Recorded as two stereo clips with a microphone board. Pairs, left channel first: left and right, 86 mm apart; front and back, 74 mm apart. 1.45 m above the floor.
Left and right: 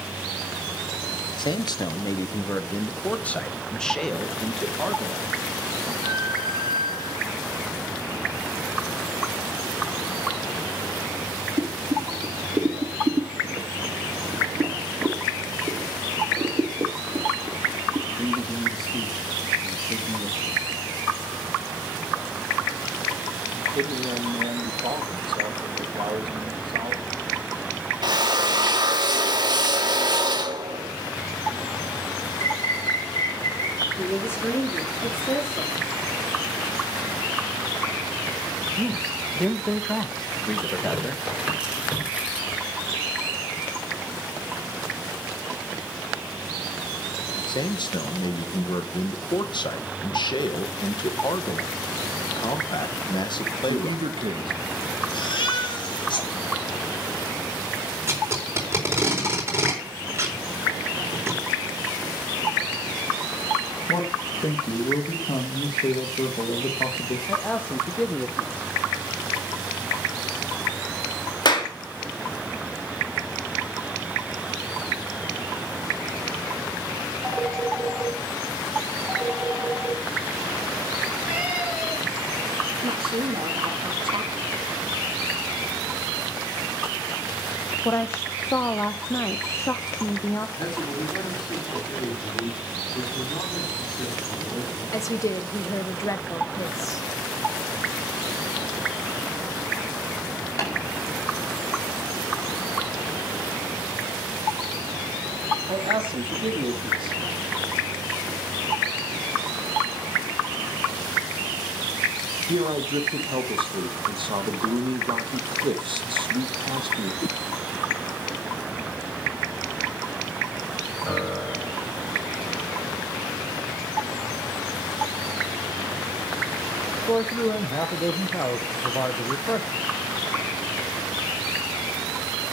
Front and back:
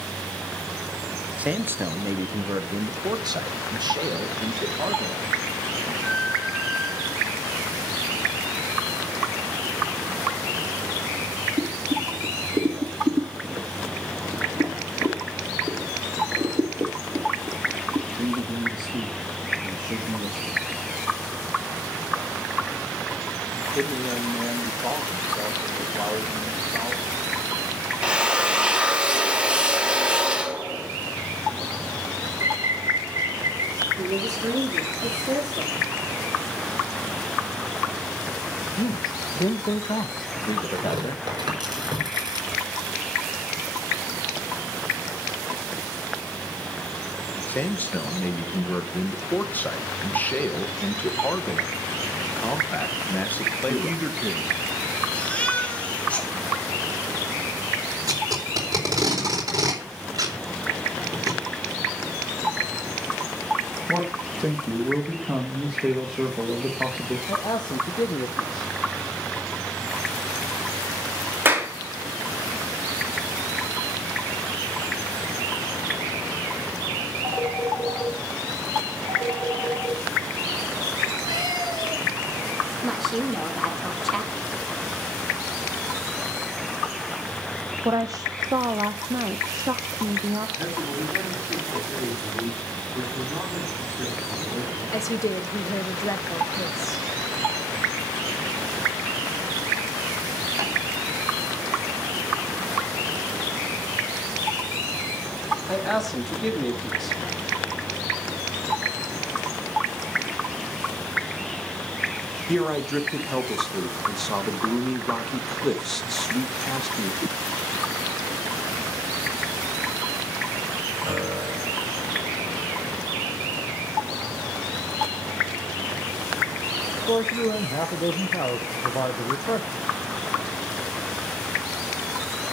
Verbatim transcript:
Sandstone may be converted into quartzite and shale into carbonate. You just read it. It says so. Hmm. Very, very fast. Read the book out there. Sandstone may be converted into quartzite and shale into argillite. Compact, massive clay rock. What, think you, will become in the stable circle of the possible... Well, Alison, forgive me. Much you know about that. What I saw last night shocked me beyond... As he did, he heard a dreadful hiss. I asked him to give me a piece. Here I drifted helplessly and saw the gloomy rocky cliffs sweep past me. You and half a dozen cows to provide the refreshment.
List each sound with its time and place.
1.4 s a man speaking: 110° left, 0.9 m; by 5.9 s 175° right, 2.5 m
6.0 s a squeak: 90° right, 3 m
11.6 s boiling: 145° right, 1.8 m
18.2 s a man speaking: 175° left, 1.8 m
23.8 s a man speaking: 105° right, 1.9 m
28.0 s a drill: 105° right, 1.5 m
32.4 s a bird: 140° left, 6.5 m
34.0 s a woman speaking: 155° left, 4.5 m
38.8 s a man speaking: 5° left, 1.4 m
40.7 s tearing paper: 165° right, 6 m
47.5 s a man speaking: 65° left, 1.7 m
53.7 s a man speaking: 105° right, 1.3 m
55.1 s a baby crying: 70° left, 2.5 m
58.1 s tape being pulled: 150° right, 4 m
63.9 s a man speaking: 115° left, 2 m
67.3 s a man speaking: 15° left, 0.9 m
71.5 s a clap: 120° left, 2.5 m
77.2 s a phone ringing: 165° right, 7 m
81.2 s a cat meowing: 165° right, 6.5 m
82.8 s a woman speaking: 85° right, 2.5 m
87.8 s a woman speaking: 150° left, 0.8 m
90.6 s a man speaking: 125° left, 5 m
94.9 s a woman speaking: 40° left, 1.3 m
100.6 s tapping: 140° left, 6.5 m
105.7 s a man speaking: 90° right, 3 m
112.5 s a man speaking: 85° right, 1.7 m
117.2 s a whoosh: 105° left, 0.7 m
121.1 s a piano: 165° left, 4 m
127.1 s a man speaking: 35° left, 1.3 m